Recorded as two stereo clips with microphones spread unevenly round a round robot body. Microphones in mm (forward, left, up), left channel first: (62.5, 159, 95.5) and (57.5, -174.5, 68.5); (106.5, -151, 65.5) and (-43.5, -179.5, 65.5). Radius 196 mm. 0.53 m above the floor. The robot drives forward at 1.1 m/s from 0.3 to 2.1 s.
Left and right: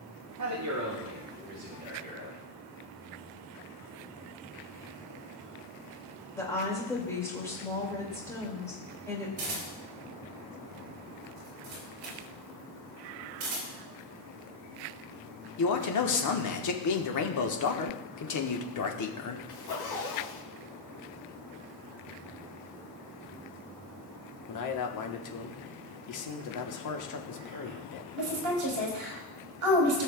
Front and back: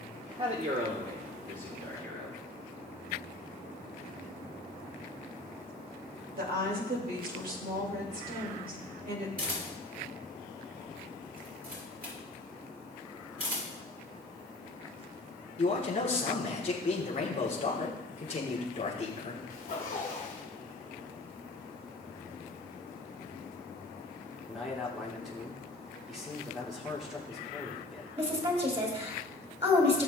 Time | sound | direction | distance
0.4 | a man speaking | 115° right | 1.2 m
6.3 | a woman speaking | 175° left | 2.0 m
9.4 | a camera shutter | 145° right | 4.5 m
15.6 | a man speaking | 60° left | 1.2 m
19.5 | a zipper | 70° left | 2.5 m
24.5 | a man speaking | 100° left | 1.1 m
28.2 | a woman speaking | 120° right | 3.5 m